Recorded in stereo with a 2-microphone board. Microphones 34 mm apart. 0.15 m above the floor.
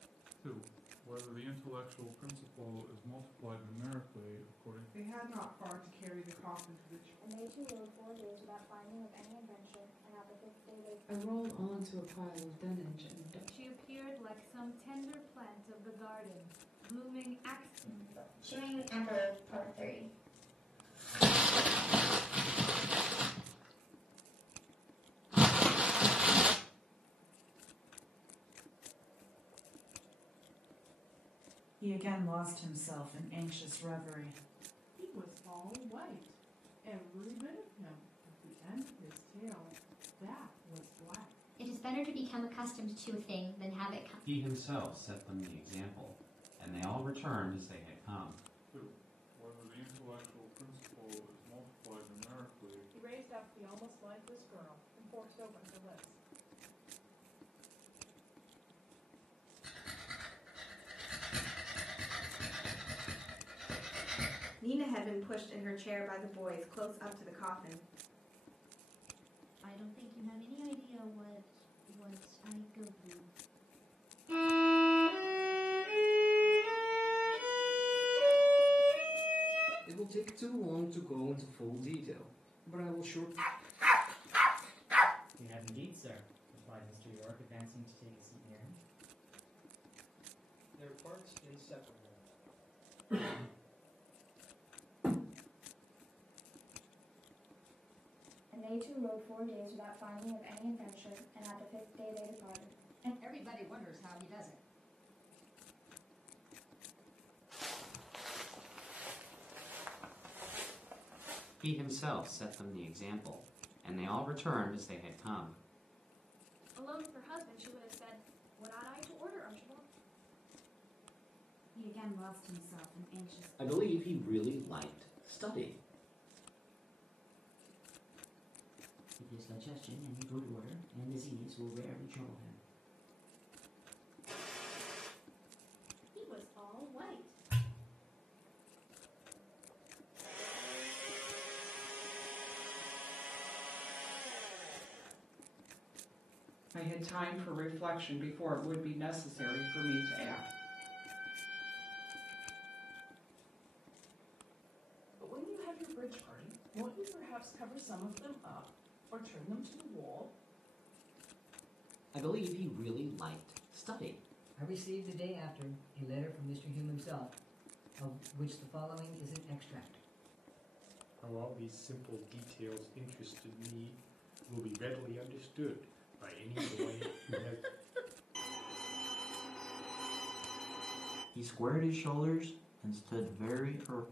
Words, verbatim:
two. Whether the intellectual principle is multiplied numerically according to... They had not far to carry the coffin to the church. And they too rode four days without finding of any adventure, and at the fifth day they... I rolled onto a pile of dunnage and... She appeared like some tender plant of the garden, blooming accent. Shooting Emperor, part three. He again lost himself in anxious reverie. He was all white, every bit of him. At the end of his tail, that was black. It is better to become accustomed to a thing than have it come. He himself set them the example, and they all returned as they had come. Two. Whether the intellectual principle is multiplied numerically. He raised up the almost lifeless girl and forced open her lips. Nina had been pushed in her chair by the boys close up to the coffin. I don't think you have any idea what, what I go through. It will take too long to go into full detail, but I will short... You have indeed, sir, replied Mister York, advancing to take a seat near him. Their parts inseparable. They too rode four days without finding of any adventure, and at the fifth day they departed. And everybody wonders how he does it. He himself set them the example, and they all returned as they had come. Alone with her husband, she would have said, "What ought I to order, Archibald?" He again lost himself in anxious... I believe he really liked study. His digestion and good order and disease will rarely trouble him. He was all white. I had time for reflection before it would be necessary for me to act. But when you have your bridge party, won't you perhaps cover some of them up? Or turn them to the wall? I believe he really liked study. I received the day after a letter from Mister Hume himself, of which the following is an extract. How all these simple details interested me will be readily understood by any boy who has... He squared his shoulders and stood very erect.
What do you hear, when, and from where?
0.4 s a man speaking: 15° right (ahead or behind), 1.2 m; by 4.8 s 65° right (ahead or behind), 2.5 m
4.9 s a woman speaking: 50° right (ahead or behind), 2.5 m
7.2 s a woman speaking: 75° right (ahead or behind), 4 m
11.1 s a woman speaking: 5° right (ahead or behind), 2.5 m
13.5 s a woman speaking: 5° left (ahead or behind), 1.2 m
17.8 s chewing: 30° left (ahead or behind), 1.7 m
21.2 s crumpling: 40° right (ahead or behind), 0.8 m
25.6 s a pop: 45° left (ahead or behind), 3 m
31.8 s a woman speaking: 65° right (ahead or behind), 3 m
35.0 s a woman speaking: 55° right (ahead or behind), 3.5 m
41.6 s a woman speaking: 25° left (ahead or behind), 1.6 m
44.3 s a man speaking: 70° right (ahead or behind), 5 m
48.7 s a man speaking: 65° right (ahead or behind), 3.5 m
52.9 s a woman speaking: 65° right (ahead or behind), 5 m
59.6 s breathing: 25° right (ahead or behind), 1.5 m
64.6 s a woman speaking: 10° left (ahead or behind), 2.5 m
69.6 s a woman speaking: 25° right (ahead or behind), 1.4 m
74.3 s a violin: 60° right (ahead or behind), 3 m
79.9 s a man speaking: 35° left (ahead or behind), 2.5 m
83.4 s a dog barking: 45° right (ahead or behind), 1.0 m
85.4 s a man speaking: 60° right (ahead or behind), 4 m
90.8 s a man speaking: 45° left (ahead or behind), 3 m
93.1 s a cough: 45° right (ahead or behind), 1.9 m
95.0 s a thud: 65° right (ahead or behind), 4 m
98.5 s a woman speaking: 60° right (ahead or behind), 3.5 m
103.2 s a woman speaking: 10° right (ahead or behind), 1.3 m
107.5 s footsteps: 5° left (ahead or behind), 1.4 m; by 111.5 s 75° right (ahead or behind), 2 m
111.6 s a man speaking: 20° right (ahead or behind), 1.2 m
116.8 s a woman speaking: 35° right (ahead or behind), 1.2 m
121.8 s a woman speaking: 40° left (ahead or behind), 1.3 m
123.6 s a man speaking: 50° left (ahead or behind), 2 m
129.2 s a man speaking: 30° right (ahead or behind), 1.7 m
134.3 s a gunshot: 25° left (ahead or behind), 2.5 m
136.2 s a woman speaking: 50° right (ahead or behind), 3.5 m
137.5 s a pop: 75° right (ahead or behind), 4.5 m
140.2 s a blender: 75° right (ahead or behind), 1.4 m
146.7 s a woman speaking: 20° right (ahead or behind), 2.5 m
149.4 s a trumpet: 45° right (ahead or behind), 2 m
155.2 s a woman speaking: 70° right (ahead or behind), 5 m
162.1 s a man speaking: 25° right (ahead or behind), 1.2 m
164.6 s a man speaking: 25° right (ahead or behind), 1.8 m
171.2 s a man speaking: 20° right (ahead or behind), 1.2 m
176.6 s a giggle: 5° right (ahead or behind), 0.9 m
178.3 s a violin: 20° left (ahead or behind), 0.5 m
181.3 s a man speaking: 25° left (ahead or behind), 1.1 m